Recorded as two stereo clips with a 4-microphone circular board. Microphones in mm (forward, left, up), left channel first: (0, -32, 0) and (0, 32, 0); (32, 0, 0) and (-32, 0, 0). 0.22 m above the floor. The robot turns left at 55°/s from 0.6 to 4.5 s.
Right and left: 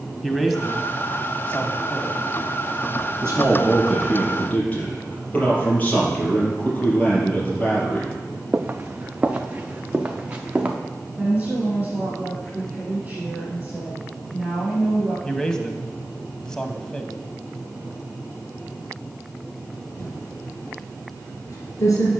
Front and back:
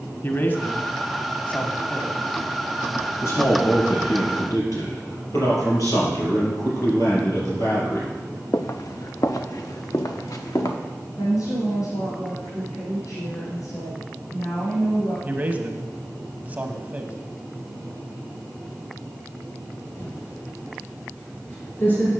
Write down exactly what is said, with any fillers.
He raised them south Dakota. The small boat that he had predicted put out from Sumter and quickly landed at the battery. Then Mister Lancelot wept with heavy cheer and said, "Now I know what..." He raised them, Song of Fate. This is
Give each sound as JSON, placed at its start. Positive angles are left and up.
{"t": 0.2, "sound": "a man speaking", "azimuth_deg": 5, "distance_m": 1.4}
{"t": 3.2, "sound": "a man speaking", "azimuth_deg": 45, "distance_m": 5.5}
{"t": 8.5, "sound": "footsteps", "azimuth_deg": 30, "distance_m": 0.8}
{"t": 11.2, "sound": "a woman speaking", "azimuth_deg": 20, "distance_m": 6.0}
{"t": 15.2, "sound": "a man speaking", "azimuth_deg": -155, "distance_m": 1.2}
{"t": 20.0, "sound": "typing on a keyboard", "azimuth_deg": -60, "distance_m": 5.0}